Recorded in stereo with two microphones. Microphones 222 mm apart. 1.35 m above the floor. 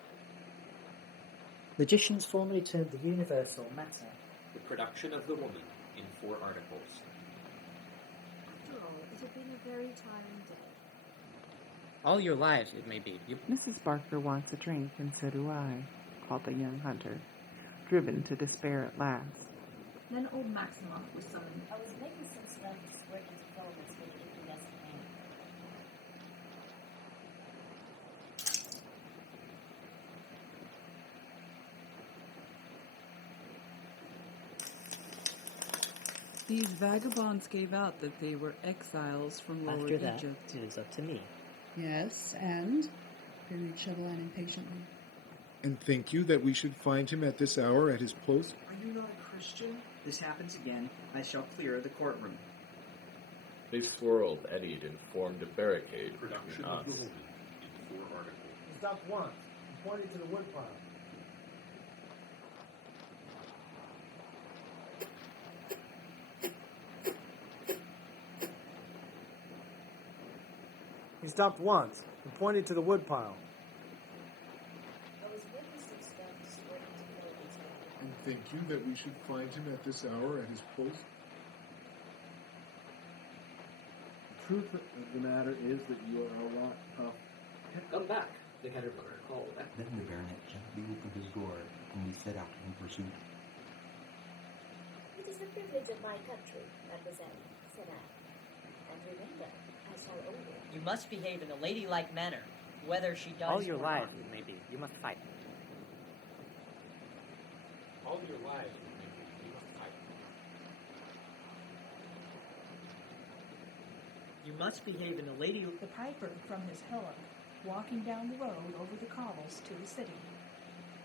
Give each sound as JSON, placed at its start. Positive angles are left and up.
{"t": 1.8, "sound": "a man speaking", "side_deg": 45, "distance_m": 0.6}
{"t": 4.5, "sound": "a man speaking", "side_deg": 30, "distance_m": 2.0}
{"t": 8.5, "sound": "a woman speaking", "side_deg": 75, "distance_m": 2.0}
{"t": 12.0, "sound": "a man speaking", "side_deg": 55, "distance_m": 0.7}
{"t": 13.5, "sound": "a woman speaking", "side_deg": -5, "distance_m": 0.5}
{"t": 20.1, "sound": "a woman speaking", "side_deg": 85, "distance_m": 2.5}
{"t": 21.7, "sound": "a woman speaking", "side_deg": 10, "distance_m": 3.0}
{"t": 28.4, "sound": "crumpling", "side_deg": 15, "distance_m": 4.5}
{"t": 34.6, "sound": "frying", "side_deg": 30, "distance_m": 1.3}
{"t": 36.5, "sound": "a woman speaking", "side_deg": 80, "distance_m": 0.6}
{"t": 39.7, "sound": "a man speaking", "side_deg": 35, "distance_m": 0.7}
{"t": 41.8, "sound": "a woman speaking", "side_deg": -40, "distance_m": 0.8}
{"t": 45.6, "sound": "a man speaking", "side_deg": 60, "distance_m": 0.6}
{"t": 48.7, "sound": "a woman speaking", "side_deg": 75, "distance_m": 2.5}
{"t": 50.0, "sound": "a man speaking", "side_deg": 70, "distance_m": 1.8}
{"t": 53.7, "sound": "a man speaking", "side_deg": 5, "distance_m": 1.6}
{"t": 56.0, "sound": "a man speaking", "side_deg": 45, "distance_m": 3.0}
{"t": 58.7, "sound": "a man speaking", "side_deg": 10, "distance_m": 2.5}
{"t": 65.0, "sound": "a whoosh", "side_deg": -35, "distance_m": 0.6}
{"t": 71.2, "sound": "a man speaking", "side_deg": -10, "distance_m": 0.7}
{"t": 75.2, "sound": "a woman speaking", "side_deg": 25, "distance_m": 6.0}
{"t": 78.0, "sound": "a man speaking", "side_deg": 80, "distance_m": 2.0}
{"t": 84.3, "sound": "a man speaking", "side_deg": 70, "distance_m": 1.2}
{"t": 87.9, "sound": "a man speaking", "side_deg": 25, "distance_m": 4.0}
{"t": 89.7, "sound": "a man speaking", "side_deg": 5, "distance_m": 3.5}
{"t": 95.2, "sound": "a woman speaking", "side_deg": 25, "distance_m": 6.0}
{"t": 100.7, "sound": "a woman speaking", "side_deg": 0, "distance_m": 1.8}
{"t": 103.5, "sound": "a man speaking", "side_deg": 5, "distance_m": 0.5}
{"t": 108.0, "sound": "a man speaking", "side_deg": 20, "distance_m": 4.0}
{"t": 114.4, "sound": "a woman speaking", "side_deg": 65, "distance_m": 1.3}
{"t": 115.8, "sound": "a woman speaking", "side_deg": 0, "distance_m": 2.0}